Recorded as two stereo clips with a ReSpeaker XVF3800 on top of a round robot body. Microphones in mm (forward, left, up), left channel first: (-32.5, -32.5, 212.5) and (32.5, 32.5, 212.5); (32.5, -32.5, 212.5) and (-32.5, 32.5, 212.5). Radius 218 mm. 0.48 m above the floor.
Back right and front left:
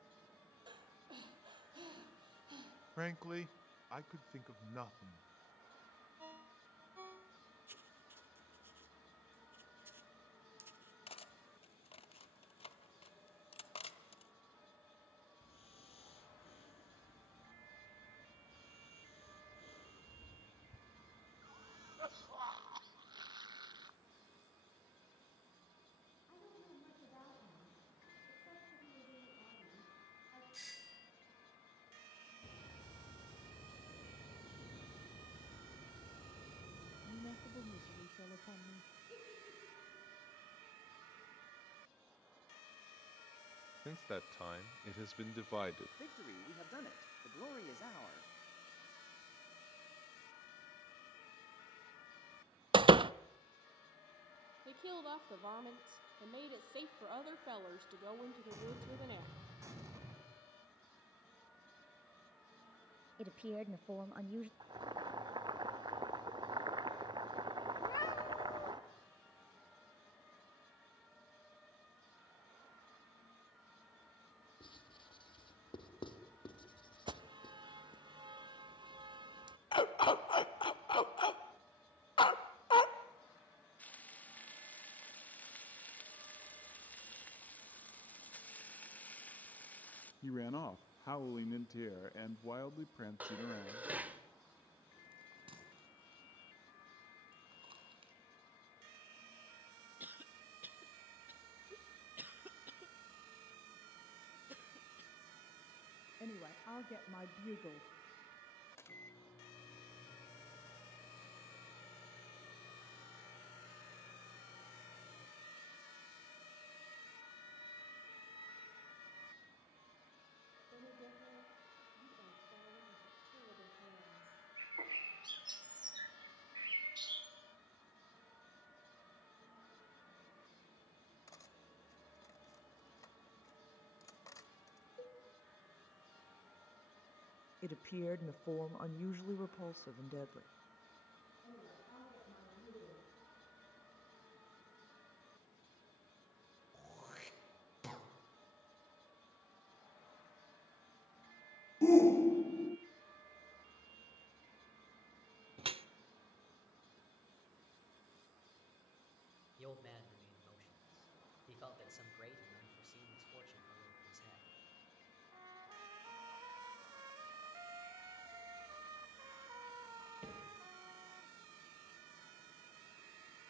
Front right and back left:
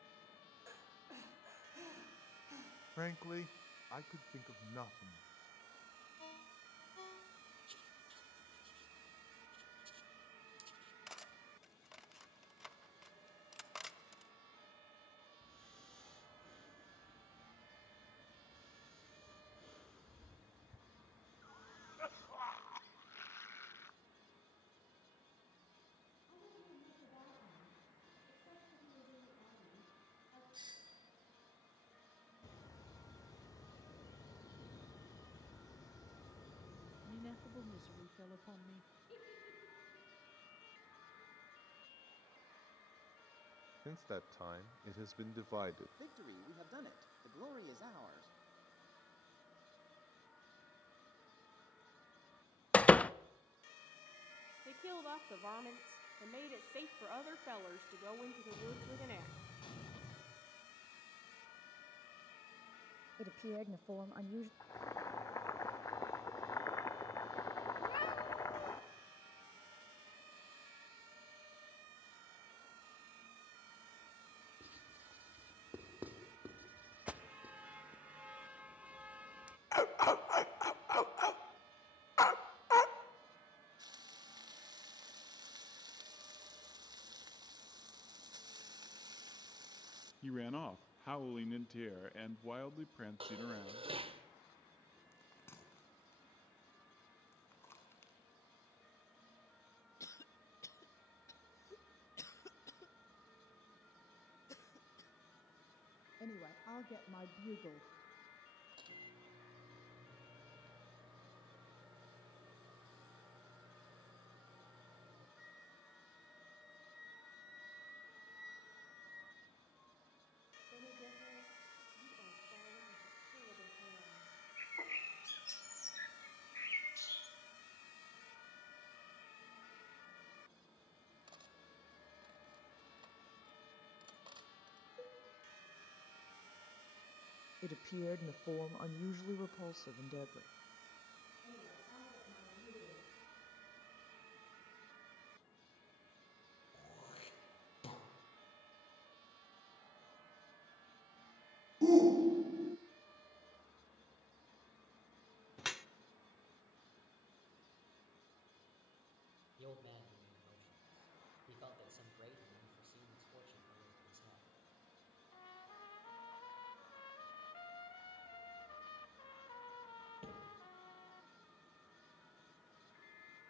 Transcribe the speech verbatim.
Frankly, I could think of nothing. Ineffable misery fell upon me. Since that time, it has been divided. Victory, we have done it. The glory is ours. They killed off the varmints and made it safe for other fellers to go into the woods with an axe. It appeared in a form unusual. He ran off, howling in terror, and wildly prancing around. Anyway, I'll get my bugle. Benedetta, you are falling into terrible hands. It appeared in a form unusually repulsive and deadly. Anyway, I'll get my bugle. The old man remained motionless. He felt that some great and unforeseen misfortune hung over his head.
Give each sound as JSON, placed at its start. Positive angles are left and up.
{"t": 0.7, "sound": "breathing", "azimuth_deg": 75, "distance_m": 3.5}
{"t": 3.0, "sound": "a man speaking", "azimuth_deg": -30, "distance_m": 0.9}
{"t": 6.2, "sound": "a ringtone", "azimuth_deg": -25, "distance_m": 1.1}
{"t": 7.7, "sound": "writing", "azimuth_deg": 115, "distance_m": 0.7}
{"t": 11.1, "sound": "cutlery clinking", "azimuth_deg": -140, "distance_m": 1.5}
{"t": 15.4, "sound": "breathing", "azimuth_deg": -130, "distance_m": 1.3}
{"t": 21.4, "sound": "a cough", "azimuth_deg": 15, "distance_m": 1.1}
{"t": 26.3, "sound": "a woman speaking", "azimuth_deg": -65, "distance_m": 6.0}
{"t": 30.5, "sound": "a doorbell", "azimuth_deg": 135, "distance_m": 2.0}
{"t": 32.4, "sound": "a bird", "azimuth_deg": -100, "distance_m": 0.9}
{"t": 37.0, "sound": "a woman speaking", "azimuth_deg": -135, "distance_m": 1.3}
{"t": 39.1, "sound": "a giggle", "azimuth_deg": -55, "distance_m": 6.5}
{"t": 43.9, "sound": "a man speaking", "azimuth_deg": 135, "distance_m": 0.7}
{"t": 46.0, "sound": "a man speaking", "azimuth_deg": 170, "distance_m": 1.6}
{"t": 52.7, "sound": "a door slam", "azimuth_deg": 30, "distance_m": 0.6}
{"t": 54.6, "sound": "a woman speaking", "azimuth_deg": 70, "distance_m": 1.7}
{"t": 58.5, "sound": "an explosion", "azimuth_deg": -15, "distance_m": 3.5}
{"t": 63.2, "sound": "a woman speaking", "azimuth_deg": 110, "distance_m": 0.8}
{"t": 64.6, "sound": "boiling", "azimuth_deg": 10, "distance_m": 1.9}
{"t": 67.8, "sound": "a cat meowing", "azimuth_deg": -85, "distance_m": 0.5}
{"t": 74.6, "sound": "writing", "azimuth_deg": -155, "distance_m": 3.0}
{"t": 77.1, "sound": "an alarm", "azimuth_deg": 60, "distance_m": 1.1}
{"t": 79.7, "sound": "a dog barking", "azimuth_deg": -100, "distance_m": 1.0}
{"t": 83.8, "sound": "frying", "azimuth_deg": 155, "distance_m": 1.4}
{"t": 90.2, "sound": "a man speaking", "azimuth_deg": -130, "distance_m": 0.8}
{"t": 93.2, "sound": "dishes clattering", "azimuth_deg": 120, "distance_m": 1.5}
{"t": 95.1, "sound": "a bell", "azimuth_deg": 20, "distance_m": 6.0}
{"t": 100.0, "sound": "a cough", "azimuth_deg": -15, "distance_m": 0.8}
{"t": 106.2, "sound": "a woman speaking", "azimuth_deg": -70, "distance_m": 1.5}
{"t": 108.7, "sound": "a microwave", "azimuth_deg": 165, "distance_m": 3.0}
{"t": 115.4, "sound": "a flute", "azimuth_deg": 50, "distance_m": 5.5}
{"t": 120.7, "sound": "a woman speaking", "azimuth_deg": 50, "distance_m": 3.0}
{"t": 124.6, "sound": "a bird", "azimuth_deg": 10, "distance_m": 3.0}
{"t": 131.3, "sound": "cutlery clinking", "azimuth_deg": 170, "distance_m": 1.8}
{"t": 135.0, "sound": "a cowbell", "azimuth_deg": -150, "distance_m": 2.5}
{"t": 137.6, "sound": "a woman speaking", "azimuth_deg": -75, "distance_m": 0.9}
{"t": 141.4, "sound": "a woman speaking", "azimuth_deg": -90, "distance_m": 8.5}
{"t": 146.7, "sound": "throat clearing", "azimuth_deg": -45, "distance_m": 4.0}
{"t": 151.8, "sound": "a shout", "azimuth_deg": 170, "distance_m": 0.9}
{"t": 155.6, "sound": "dripping", "azimuth_deg": 50, "distance_m": 0.7}
{"t": 159.6, "sound": "a man speaking", "azimuth_deg": 130, "distance_m": 4.0}
{"t": 165.3, "sound": "a trumpet", "azimuth_deg": -5, "distance_m": 1.0}
{"t": 170.2, "sound": "a thud", "azimuth_deg": 125, "distance_m": 6.0}